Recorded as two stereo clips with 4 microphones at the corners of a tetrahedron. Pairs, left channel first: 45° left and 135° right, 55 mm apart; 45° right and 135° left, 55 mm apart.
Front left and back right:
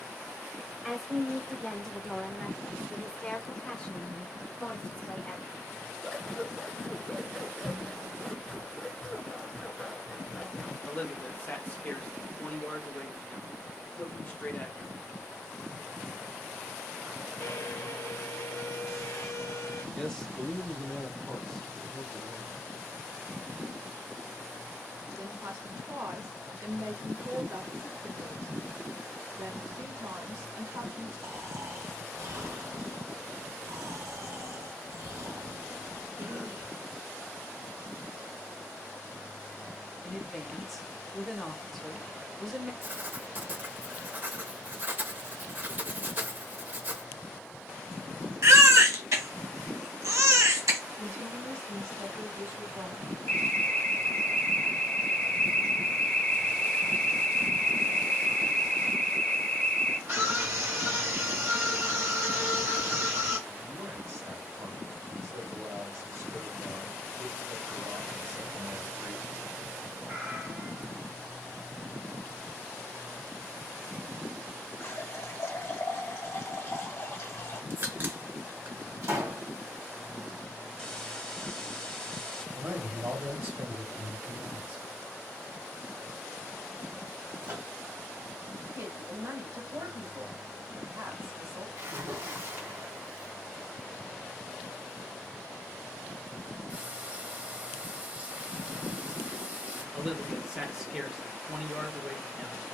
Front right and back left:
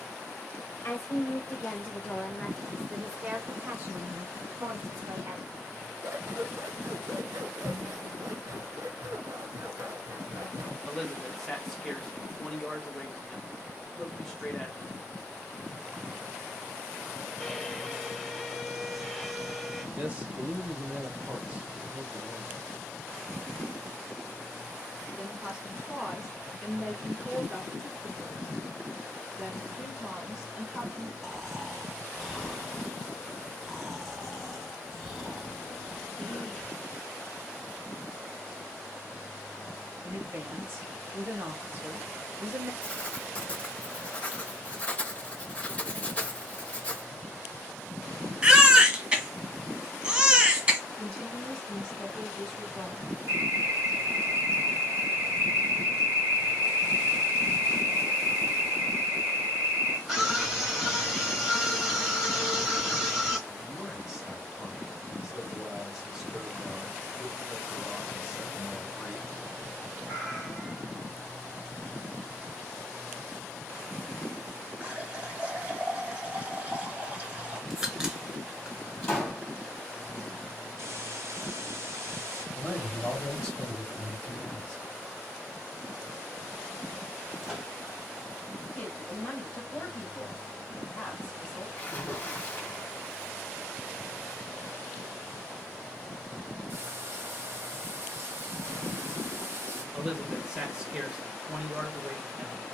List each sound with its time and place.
0.8 s a woman speaking: 50° right, 1.2 m; by 5.7 s 115° left, 1.8 m
6.0 s scissors: 125° left, 1.3 m
10.8 s a man speaking: 30° left, 1.3 m
17.4 s a violin: 45° left, 0.5 m
19.9 s a man speaking: 115° left, 0.9 m
25.2 s a woman speaking: 145° right, 2.5 m
31.2 s snoring: 135° right, 1.4 m
36.2 s a cough: 125° right, 2 m
40.0 s a woman speaking: 135° left, 1.3 m
42.8 s writing: 95° right, 0.7 m
48.4 s a baby crying: 155° right, 1.1 m
51.0 s a woman speaking: 115° right, 2.5 m
53.3 s an alarm: 105° left, 1.6 m
60.1 s a scream: 145° right, 2 m
63.5 s a man speaking: 135° right, 3 m
70.0 s a cat meowing: 145° right, 3 m
74.8 s a running tap: 75° left, 1.5 m
77.7 s a crack: 150° right, 1.1 m
79.0 s a pop: 120° right, 3 m
80.8 s a hiss: 120° left, 1.7 m
82.5 s a man speaking: 110° right, 1.8 m
87.4 s a microwave: 140° right, 2 m
88.8 s a woman speaking: 110° right, 2.5 m
91.8 s a splash: 105° right, 3 m
96.7 s frying: 170° left, 1.0 m
99.9 s a man speaking: 175° right, 1.1 m